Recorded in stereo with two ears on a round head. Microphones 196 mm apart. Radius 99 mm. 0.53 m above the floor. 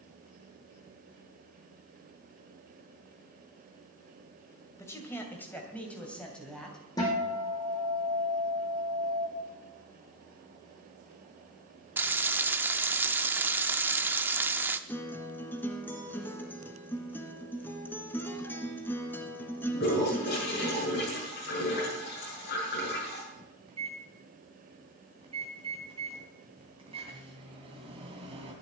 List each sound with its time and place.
4.8 s a man speaking: 15° left (ahead or behind), 2 m; by 6.8 s 5° left (ahead or behind), 3.5 m
7.0 s a guitar: 20° left (ahead or behind), 4.5 m
12.0 s frying: 10° right (ahead or behind), 0.6 m
14.9 s a guitar: 10° left (ahead or behind), 1.6 m
19.7 s a toilet flushing: 45° left (ahead or behind), 8 m
23.7 s a microwave: 25° right (ahead or behind), 3 m